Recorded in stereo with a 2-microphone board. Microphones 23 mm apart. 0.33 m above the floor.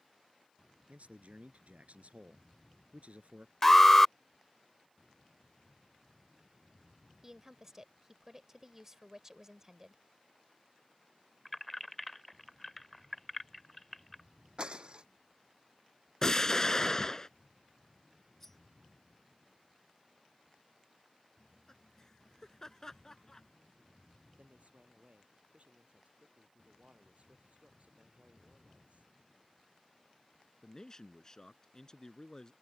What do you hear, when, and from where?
0.9 s a man speaking: 75° right (ahead or behind)
3.6 s an alarm: 15° left (ahead or behind)
7.2 s a woman speaking: 20° right (ahead or behind)
11.4 s keys jangling: 5° left (ahead or behind)
14.6 s breaking glass: 45° right (ahead or behind)
16.2 s an explosion: 25° left (ahead or behind)
18.4 s cutlery clinking: 10° left (ahead or behind)
21.4 s laughter: 20° left (ahead or behind)
24.4 s a man speaking: 75° right (ahead or behind)
30.6 s a man speaking: 25° left (ahead or behind)